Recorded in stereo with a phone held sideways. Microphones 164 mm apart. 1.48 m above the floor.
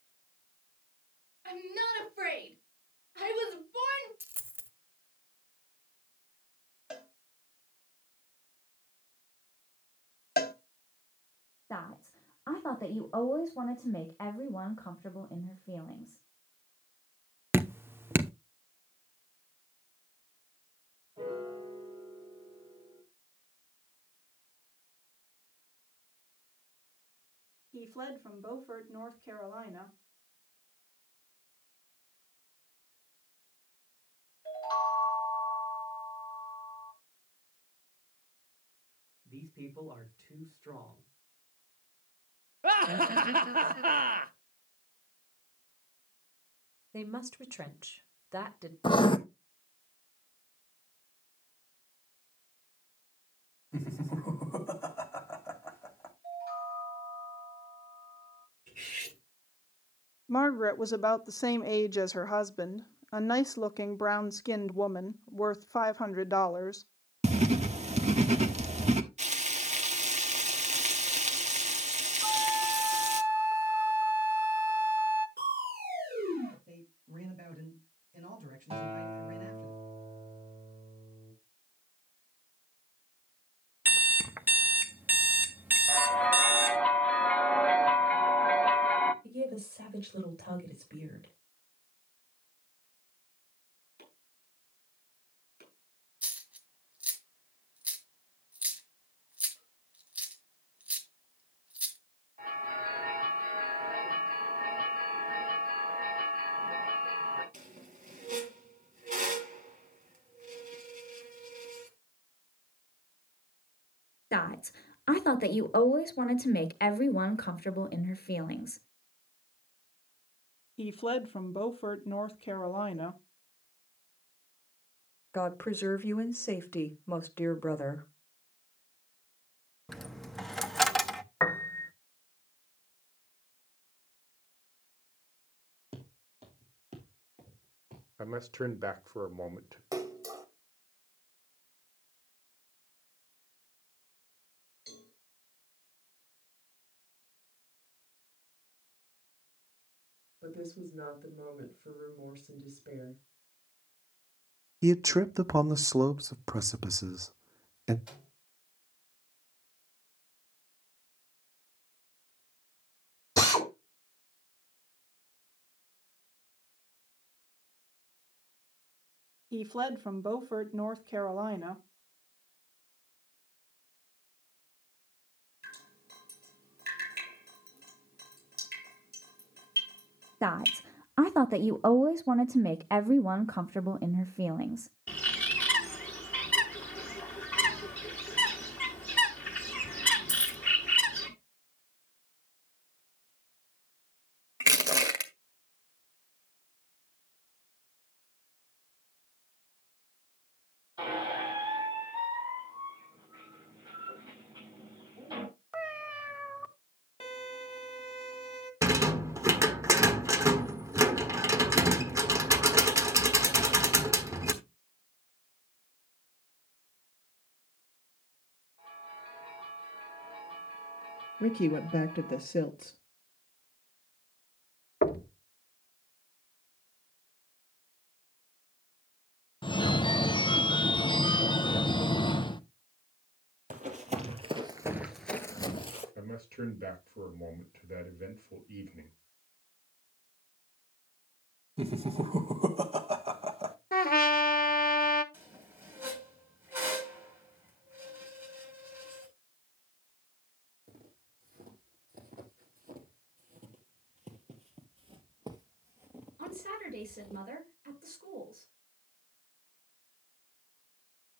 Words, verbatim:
I'm not afraid. I was born... Besides, I thought that you always wanted to make everyone comfortable in her feelings. He fled from Beaufort, North Carolina. These people are too strong. They must retrench. That did. Margaret was about the same age as her husband, a nice-looking, brown-skinned woman worth five hundred dollars. They ran about in, in all directions, and I ran after them. He gave a savage little tug at his beard. Besides, I thought that you always wanted to make everyone comfortable in her feelings. He fled from Beaufort, North Carolina. God preserve you in safety, most dear brother. I must turn back for a moment. But this was not the moment for remorse and despair. He had tripped upon the slopes of precipices, and he fled from Beaufort, North Carolina. Besides, I thought that you always wanted to make everyone comfortable in her feelings. Ricky went back to the silts. I must turn back for a moment to that eventful evening. On Saturday, said Mother, at the schools.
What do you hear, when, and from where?
1.4 s a shout: 75° right (ahead or behind), 6 m; by 4.1 s 85° right, 6.5 m
4.2 s a dropped coin: 15° right (ahead or behind), 1.3 m
6.9 s a cowbell: 5° right (ahead or behind), 2 m
10.4 s a cowbell: 65° left (ahead or behind), 1.1 m
11.7 s a woman speaking: 20° left (ahead or behind), 1.5 m
17.5 s dripping: 15° right (ahead or behind), 0.8 m
21.2 s a piano: 30° right (ahead or behind), 4 m
27.7 s a woman speaking: 20° right (ahead or behind), 4.5 m
34.5 s a chime: 25° left (ahead or behind), 2.5 m
39.2 s a man speaking: 20° right (ahead or behind), 5.5 m
42.6 s laughter: 60° right (ahead or behind), 0.9 m
46.9 s a woman speaking: 15° right (ahead or behind), 1.7 m
48.8 s writing: 30° left (ahead or behind), 0.8 m
53.7 s laughter: 15° left (ahead or behind), 3 m
56.2 s a chime: 80° right, 8 m
58.7 s cutlery clinking: 50° right (ahead or behind), 8.5 m
60.3 s a woman speaking: 20° left (ahead or behind), 0.6 m
67.2 s writing: 45° right (ahead or behind), 1.2 m
69.2 s frying: 45° right (ahead or behind), 1.0 m
72.2 s a flute: 15° right (ahead or behind), 1.3 m
75.4 s crushing: 75° right (ahead or behind), 5.5 m
76.7 s a man speaking: 55° right (ahead or behind), 6.5 m
78.7 s a guitar: 35° right (ahead or behind), 6.5 m
83.8 s an alarm clock: 10° right (ahead or behind), 0.9 m
85.9 s a bell: 5° left (ahead or behind), 0.9 m
89.2 s a woman speaking: 85° right, 7.5 m
94.0 s chopping: 75° right (ahead or behind), 6 m
96.2 s a dropped coin: 10° right (ahead or behind), 2.0 m
102.4 s a bell: 55° right (ahead or behind), 7 m
107.5 s a squeak: 55° right (ahead or behind), 2 m
114.3 s a woman speaking: 70° left (ahead or behind), 1.2 m
120.8 s a woman speaking: 35° left (ahead or behind), 0.8 m
125.3 s a woman speaking: 15° left (ahead or behind), 1.4 m
129.9 s a dropped coin: centre (ahead or behind), 0.9 m
131.4 s a piano: 15° left (ahead or behind), 0.6 m
135.9 s footsteps: 35° right (ahead or behind), 3 m; by 138.1 s 55° right (ahead or behind), 3.5 m
138.2 s a man speaking: 20° right (ahead or behind), 1.3 m
139.9 s a splash: 20° right (ahead or behind), 1.4 m
144.9 s a cowbell: 80° right, 5.5 m
150.4 s a woman speaking: 90° right, 6 m
154.8 s a man speaking: 20° right (ahead or behind), 0.7 m
158.1 s a microwave: 5° right (ahead or behind), 6.5 m
163.4 s a drill: 25° left (ahead or behind), 5 m
169.5 s a woman speaking: 25° right (ahead or behind), 1.3 m
175.6 s dripping: 80° right, 9 m
180.4 s a woman speaking: 20° right (ahead or behind), 0.5 m
185.1 s a bird: 10° left (ahead or behind), 6 m
190.3 s keys jangling: 45° left (ahead or behind), 1.0 m
194.6 s crushing: 20° right (ahead or behind), 1.5 m
201.0 s a squeak: 25° right (ahead or behind), 6 m
205.7 s a cat meowing: 5° right (ahead or behind), 1.2 m
207.2 s a violin: 35° left (ahead or behind), 1.7 m
208.8 s a rattle: 20° right (ahead or behind), 1.2 m
218.8 s a bell: 35° right (ahead or behind), 4.5 m
221.4 s a woman speaking: 55° left (ahead or behind), 0.9 m
225.0 s knocking: 70° left (ahead or behind), 1.2 m
229.6 s a phone ringing: 30° left (ahead or behind), 0.6 m
233.7 s running footsteps: 50° right (ahead or behind), 2.5 m; by 236.1 s 40° left (ahead or behind), 1.8 m
236.2 s a man speaking: 70° right (ahead or behind), 7 m
241.8 s laughter: 35° right (ahead or behind), 1.4 m
243.9 s a trumpet: 60° left (ahead or behind), 1.2 m
245.3 s a squeak: 15° right (ahead or behind), 7 m
250.9 s footsteps: 60° right (ahead or behind), 4 m; by 257.4 s 10° left (ahead or behind), 2.5 m
256.4 s a woman speaking: 60° right (ahead or behind), 6.5 m